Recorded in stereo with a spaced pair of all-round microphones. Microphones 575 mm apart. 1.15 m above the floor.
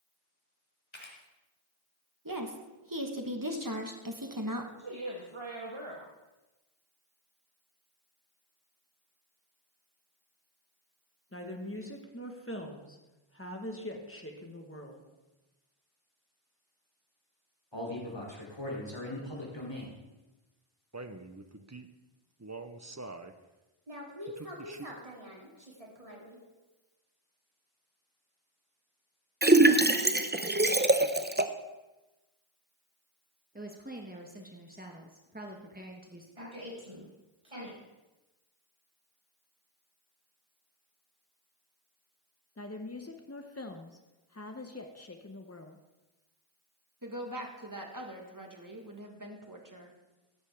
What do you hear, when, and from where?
0.9 s a camera shutter: 55° left (ahead or behind), 2.5 m
2.2 s a woman speaking: 35° right (ahead or behind), 1.3 m
4.8 s a woman speaking: 55° right (ahead or behind), 1.5 m
11.3 s a woman speaking: 20° left (ahead or behind), 1.4 m
17.7 s a man speaking: 50° left (ahead or behind), 3 m
20.9 s a man speaking: 30° right (ahead or behind), 0.7 m
23.9 s a woman speaking: 85° right, 3 m
29.4 s a splash: 20° right (ahead or behind), 0.6 m
33.5 s a woman speaking: 15° right (ahead or behind), 0.9 m
36.4 s a woman speaking: 75° right (ahead or behind), 6 m
42.6 s a woman speaking: 25° left (ahead or behind), 0.7 m
47.0 s a woman speaking: 35° right (ahead or behind), 1.6 m